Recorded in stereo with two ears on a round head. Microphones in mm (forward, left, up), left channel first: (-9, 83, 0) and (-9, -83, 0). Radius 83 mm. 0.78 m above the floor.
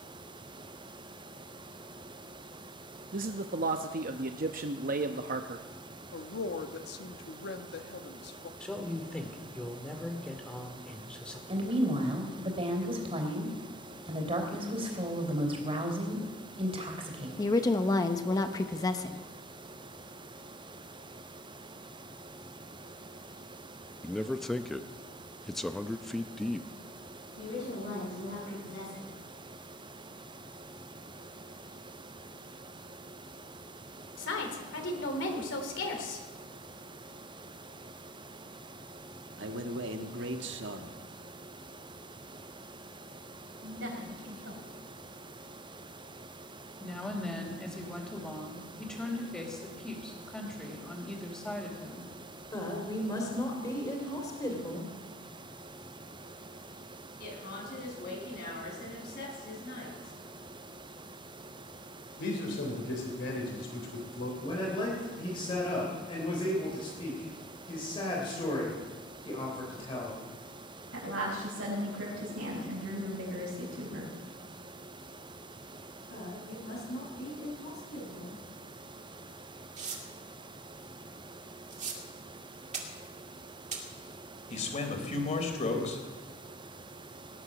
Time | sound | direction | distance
3.1 | a man speaking | 50° right (ahead or behind) | 0.7 m
6.1 | a woman speaking | 60° left (ahead or behind) | 1.2 m
8.6 | a man speaking | 5° left (ahead or behind) | 1.8 m
11.5 | a woman speaking | 30° right (ahead or behind) | 3 m
17.4 | a woman speaking | 20° left (ahead or behind) | 0.8 m
24.0 | a man speaking | centre (ahead or behind) | 0.6 m
27.4 | a woman speaking | 60° left (ahead or behind) | 7.5 m
34.2 | a woman speaking | 70° left (ahead or behind) | 3 m
39.4 | a man speaking | 65° right (ahead or behind) | 1.3 m
43.6 | a woman speaking | 80° right | 5 m
46.8 | a woman speaking | 5° left (ahead or behind) | 2.5 m
52.5 | a woman speaking | 20° left (ahead or behind) | 3 m
57.2 | a woman speaking | 55° left (ahead or behind) | 7 m
62.2 | a man speaking | 70° left (ahead or behind) | 3 m
64.4 | a man speaking | 30° left (ahead or behind) | 3.5 m
70.9 | a woman speaking | 75° right (ahead or behind) | 5 m
76.1 | a woman speaking | 80° left | 6 m
79.8 | tearing paper | 40° right (ahead or behind) | 2.5 m
84.5 | a man speaking | 40° left (ahead or behind) | 3 m